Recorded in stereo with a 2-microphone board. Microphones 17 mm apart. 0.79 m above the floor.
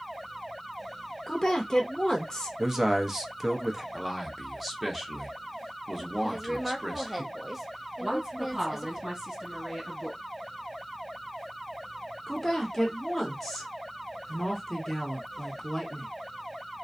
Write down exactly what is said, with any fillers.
Go back at once. Those eyes, filled with Calliope especially, was wont to express head voice. Once in the Parliament, my sister Maria a book. Go back at once. And off they galloped like lightning.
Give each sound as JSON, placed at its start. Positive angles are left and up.
{"t": 1.3, "sound": "a woman speaking", "side_deg": 25, "distance_m": 0.7}
{"t": 2.6, "sound": "a man speaking", "side_deg": -20, "distance_m": 0.6}
{"t": 3.9, "sound": "a man speaking", "side_deg": -10, "distance_m": 0.9}
{"t": 6.2, "sound": "a woman speaking", "side_deg": -10, "distance_m": 0.7}
{"t": 8.0, "sound": "a woman speaking", "side_deg": -35, "distance_m": 1.8}
{"t": 12.3, "sound": "a woman speaking", "side_deg": 5, "distance_m": 0.9}